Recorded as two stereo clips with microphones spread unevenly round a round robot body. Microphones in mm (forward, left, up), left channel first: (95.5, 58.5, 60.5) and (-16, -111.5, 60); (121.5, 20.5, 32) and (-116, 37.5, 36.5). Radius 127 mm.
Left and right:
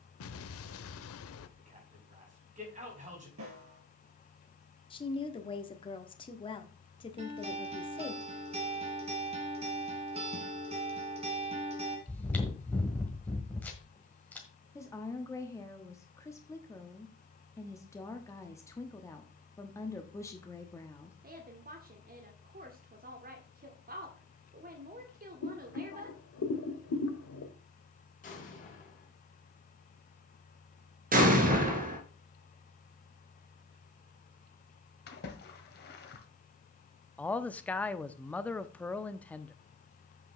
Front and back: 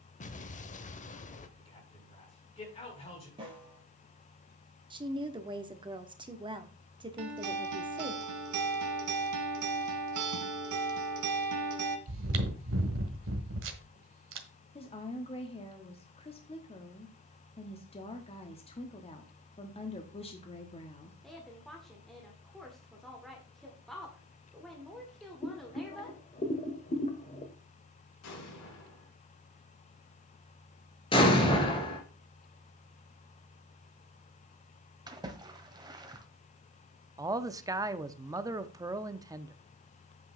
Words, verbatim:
She knew the ways of girls too well to think that it would be safe. His iron gray hair was crisply curly, and his dark eyes twinkled out from under bushy gray brows. They had been watching, and of course 'twas all right to kill father. But when Mort killed one o' their buck, all the sky was mother of pearl and tender.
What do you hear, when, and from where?
0.2 s an explosion: 55° left, 0.9 m
1.6 s a man speaking: 70° right, 5.5 m
3.4 s a snare drum: 110° right, 3.5 m
4.9 s a woman speaking: 110° left, 1.3 m
7.2 s a guitar: 170° left, 1.4 m
12.1 s chewing: 140° left, 1.4 m
14.8 s a woman speaking: straight ahead, 1.3 m
21.2 s a woman speaking: 90° right, 1.9 m
25.4 s boiling: 60° left, 1.4 m
28.2 s an explosion: 5° left, 3.5 m
31.1 s an explosion: 75° right, 2 m
35.1 s a splash: 105° left, 1.3 m
37.2 s a man speaking: 125° left, 0.7 m